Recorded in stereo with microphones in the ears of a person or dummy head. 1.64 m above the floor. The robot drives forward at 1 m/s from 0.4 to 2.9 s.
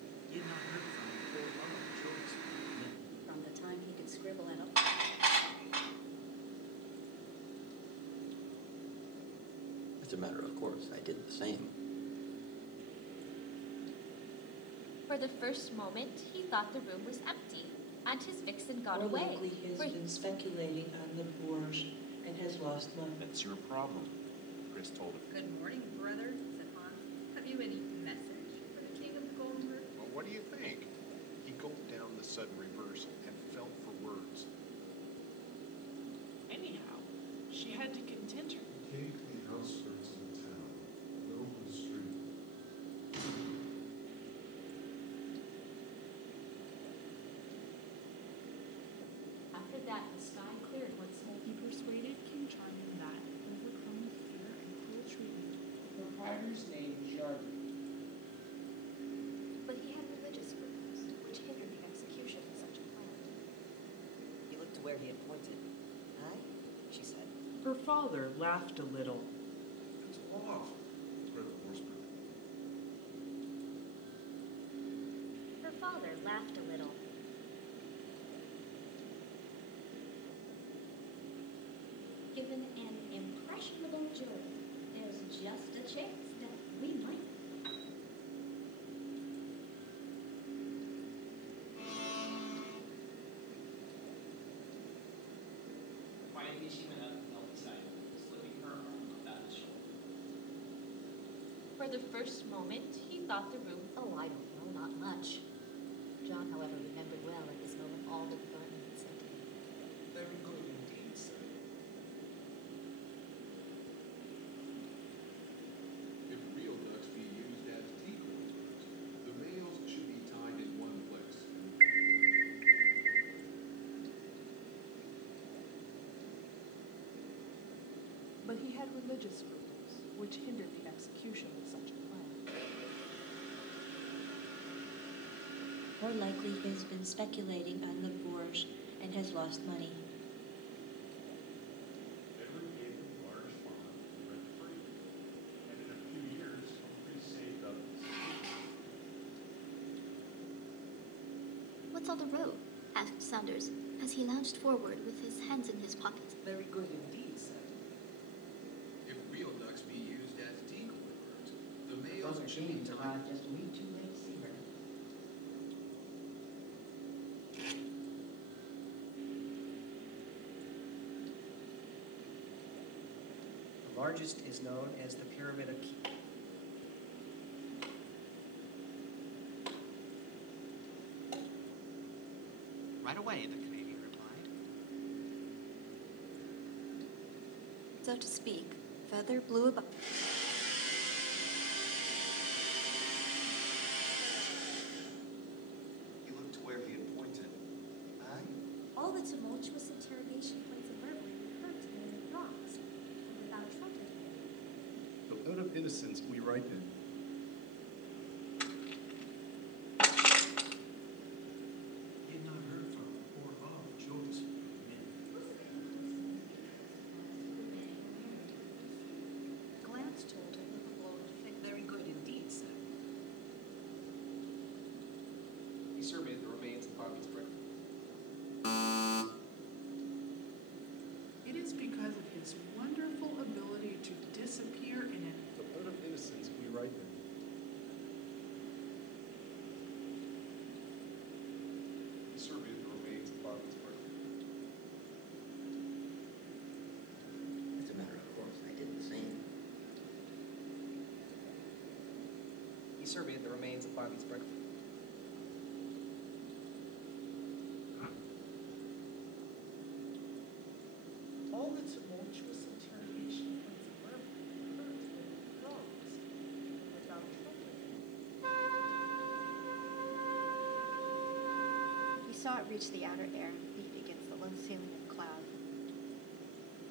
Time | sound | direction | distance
0.3 | a man speaking | 75° right (ahead or behind) | 1.5 m
3.3 | a woman speaking | 25° right (ahead or behind) | 3 m
4.8 | dishes clattering | 50° right (ahead or behind) | 3 m
10.0 | a man speaking | 30° right (ahead or behind) | 1.2 m
15.1 | a woman speaking | 20° left (ahead or behind) | 0.9 m
18.9 | a woman speaking | 20° left (ahead or behind) | 4.5 m
23.2 | a man speaking | 20° right (ahead or behind) | 0.8 m
25.3 | a woman speaking | 55° right (ahead or behind) | 2.5 m
30.0 | a man speaking | 10° right (ahead or behind) | 0.9 m
36.5 | a woman speaking | 5° right (ahead or behind) | 2 m
38.7 | a man speaking | 40° right (ahead or behind) | 3.5 m
43.1 | an explosion | 65° right (ahead or behind) | 3 m
49.5 | a woman speaking | 5° left (ahead or behind) | 1.1 m
51.5 | a woman speaking | 85° right | 1.4 m
55.8 | a woman speaking | 20° left (ahead or behind) | 8 m
59.6 | a woman speaking | 25° right (ahead or behind) | 2 m
64.5 | a man speaking | 30° right (ahead or behind) | 1.4 m
67.6 | a woman speaking | 30° left (ahead or behind) | 0.8 m
70.0 | a man speaking | 65° right (ahead or behind) | 4 m
75.6 | a woman speaking | 65° right (ahead or behind) | 0.9 m
82.3 | a woman speaking | 25° left (ahead or behind) | 2 m
87.6 | a piano | 10° left (ahead or behind) | 2.0 m
91.8 | a blender | 35° left (ahead or behind) | 0.8 m
96.3 | a man speaking | 5° right (ahead or behind) | 8 m
101.8 | a woman speaking | 5° left (ahead or behind) | 1.7 m
104.0 | a woman speaking | 20° right (ahead or behind) | 2.5 m
110.1 | a man speaking | 30° right (ahead or behind) | 6 m
116.3 | a man speaking | 45° right (ahead or behind) | 1.6 m
121.8 | an alarm | 70° right (ahead or behind) | 1.5 m
128.4 | a woman speaking | 10° left (ahead or behind) | 0.8 m
132.5 | a blender | 10° right (ahead or behind) | 3.5 m
136.0 | a woman speaking | 30° right (ahead or behind) | 1.1 m
142.4 | a man speaking | 10° right (ahead or behind) | 4 m
148.0 | dishes clattering | 5° right (ahead or behind) | 6 m
151.9 | a woman speaking | 60° right (ahead or behind) | 0.7 m
156.4 | a man speaking | 20° right (ahead or behind) | 1.0 m
159.1 | a man speaking | 65° right (ahead or behind) | 4 m
162.1 | a man speaking | 20° right (ahead or behind) | 6 m
167.5 | tape being pulled | 70° right (ahead or behind) | 1.7 m
173.8 | a man speaking | 15° right (ahead or behind) | 2 m
176.0 | chopping | 15° right (ahead or behind) | 4.5 m
183.0 | a man speaking | 65° right (ahead or behind) | 0.7 m
188.0 | a woman speaking | 75° right (ahead or behind) | 0.7 m
189.9 | a blender | 40° right (ahead or behind) | 7 m
196.2 | a man speaking | 5° right (ahead or behind) | 5 m
199.0 | a woman speaking | 65° right (ahead or behind) | 2.5 m
205.3 | a man speaking | 60° right (ahead or behind) | 0.9 m
208.6 | crushing | 5° left (ahead or behind) | 1.1 m
212.3 | a man speaking | 60° right (ahead or behind) | 5 m
215.3 | a woman speaking | 45° right (ahead or behind) | 5.5 m
219.8 | a woman speaking | centre (ahead or behind) | 2.5 m
221.6 | a man speaking | 75° right (ahead or behind) | 1.8 m
225.9 | a man speaking | 5° left (ahead or behind) | 6 m
228.6 | a buzzer | 30° left (ahead or behind) | 1.1 m
231.4 | a woman speaking | 65° right (ahead or behind) | 3 m
235.6 | a man speaking | 30° right (ahead or behind) | 1.6 m
242.3 | a man speaking | 5° right (ahead or behind) | 6 m
247.8 | a man speaking | 65° right (ahead or behind) | 6 m
253.0 | a man speaking | 10° left (ahead or behind) | 1.5 m
257.9 | a whoosh | 40° left (ahead or behind) | 0.7 m
261.5 | a woman speaking | 10° right (ahead or behind) | 4 m
268.4 | a trumpet | 25° right (ahead or behind) | 1.5 m
272.3 | a woman speaking | 25° right (ahead or behind) | 0.8 m